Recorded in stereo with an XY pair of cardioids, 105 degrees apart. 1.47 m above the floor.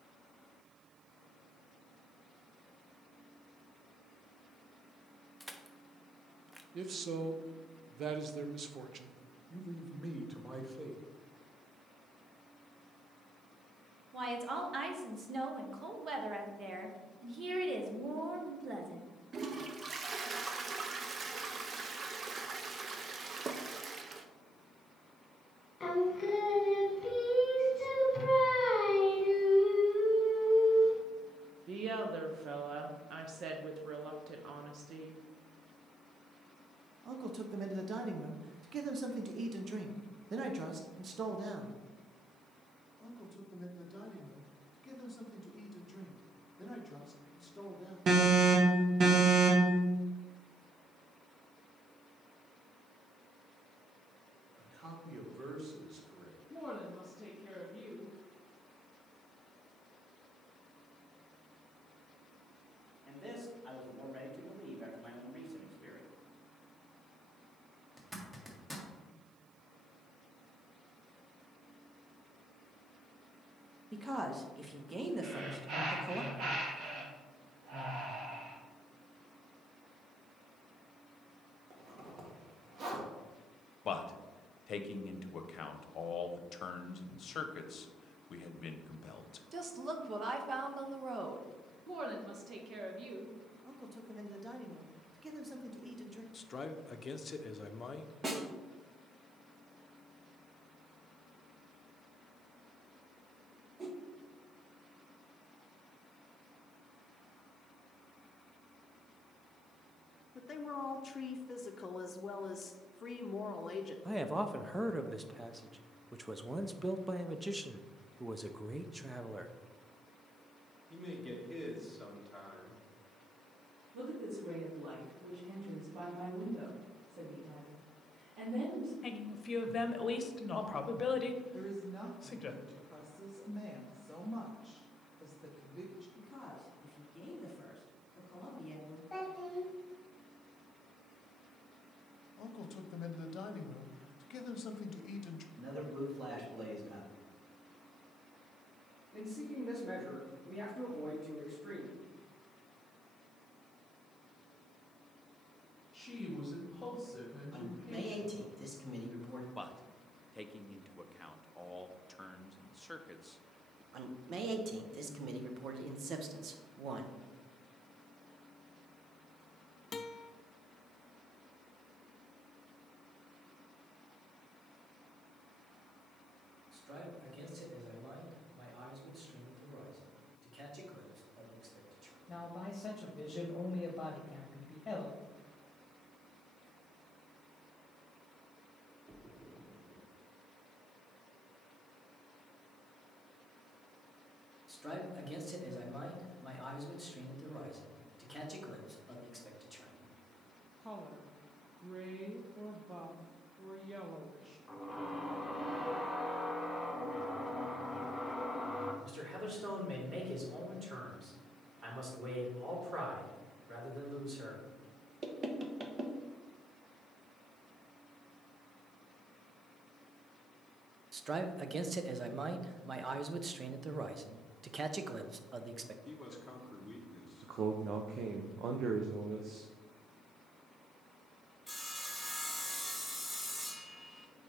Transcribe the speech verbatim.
If so, that is their misfortune. You leave me to my fate. Why, it's all ice and snow and cold weather out there, and here it is, warm and pleasant. I'm gonna be so bright. The elder fella, I said with reluctant honesty. Uncle took them into the dining room to give them something to eat and drink. Then I dressed and stole down. Uncle took them into the dining room to give them something to eat and drink. Then I dressed and stole down. A copy of verses, great. Moreland must take care of you. And this I was more ready to believe after my own recent experience. Because if you gain the first, you have to collect. But, taking into account all the turns and circuits, we had been compelled. Just look what I found on the road. Moreland must take care of you. Uncle took them into the dining room to give them something to eat and drink. Strive against it as I might. They were all tree physical as well as free moral agents. I have often heard of this passage, which was once built by a magician who was a great traveler. He may get his sometime. Look at this ray of light which enters by my window, said the elder. And then, hanging a few of them, at least in all probability, there is nothing that depresses a man so much as the conviction. Because if you gain the first, the Columbian would. Uncle took them into the dining room to give them something to eat and drink. Another blue flash blazed up. In seeking this measure, we have to avoid too extreme. She was impulsive and on May eighteenth, this committee reported. But, taking into account all turns and circuits. On May eighteenth, this committee reported in substance one. Strive against it as I might, my eyes would strain at the horizon to catch a glimpse of the expected truth. Now by such a vision only a body can be beheld. Strive against it as I might, my eyes would strain at the horizon to catch a glimpse of the expected train. Color, gray or buff or yellowish. Mister Heatherstone may make his own terms. I must waive all pride rather than lose her. Strive against it as I might, my eyes would strain at the horizon to catch a glimpse of the expected. He must conquer weakness. The cloak now came under his illness.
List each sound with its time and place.
5.4 s crushing: 10° right, 0.8 m
6.7 s a man speaking: 55° right, 0.8 m
9.5 s a man speaking: 20° right, 1.2 m
14.1 s a woman speaking: 45° right, 1.4 m
19.3 s a toilet flushing: 45° right, 0.7 m
25.8 s singing: 35° left, 1.4 m
31.7 s a woman speaking: 65° right, 0.8 m
37.0 s a man speaking: 50° right, 0.8 m
43.0 s a man speaking: 5° left, 1.3 m
48.1 s an alarm: 70° right, 1.6 m
54.6 s a man speaking: 55° right, 1.7 m
56.5 s a woman speaking: 20° left, 2 m
63.1 s a man speaking: 15° right, 3 m
68.0 s a zipper: 5° right, 1.5 m
73.9 s a woman speaking: 25° right, 1.3 m
75.2 s breathing: 65° right, 2 m
81.7 s a zipper: 55° right, 1.8 m
83.8 s a man speaking: 55° left, 0.8 m
89.5 s a woman speaking: 45° right, 1.1 m
91.9 s a woman speaking: 55° right, 1.5 m
93.6 s a man speaking: 20° right, 1.3 m
96.3 s a man speaking: 35° left, 0.7 m
98.2 s a snare drum: 40° right, 2.5 m
103.8 s a whoosh: 35° right, 1.1 m
110.3 s a woman speaking: 35° left, 0.7 m
114.0 s a man speaking: 15° right, 0.6 m
120.9 s a man speaking: 5° right, 2 m
123.9 s a woman speaking: 65° right, 2.5 m
129.0 s a woman speaking: 40° left, 1.0 m
131.5 s a woman speaking: 10° right, 1.2 m
136.2 s a woman speaking: 15° left, 3 m
139.1 s a child speaking: 15° left, 2.5 m
142.4 s a man speaking: 65° left, 0.8 m
145.6 s a man speaking: 50° right, 3 m
149.1 s a man speaking: 10° right, 2.5 m
155.9 s a woman speaking: 20° left, 1.7 m
157.5 s a man speaking: 25° right, 3 m
159.6 s a man speaking: 5° left, 0.7 m
163.9 s a man speaking: 65° right, 1.0 m
169.9 s a guitar: 35° left, 0.5 m
176.7 s a man speaking: 50° right, 3 m
182.3 s a man speaking: 30° left, 1.2 m
189.1 s a splash: 15° right, 0.7 m
194.7 s a man speaking: 10° right, 2 m
200.8 s a woman speaking: 20° right, 0.8 m
204.7 s a squeak: 5° left, 3 m
209.0 s a man speaking: 50° right, 3 m
215.2 s knocking: 35° right, 0.9 m
221.1 s a man speaking: 40° right, 0.8 m
226.1 s a man speaking: 5° left, 1.1 m
227.4 s a man speaking: 60° right, 0.6 m
231.7 s sawing: 10° right, 1.9 m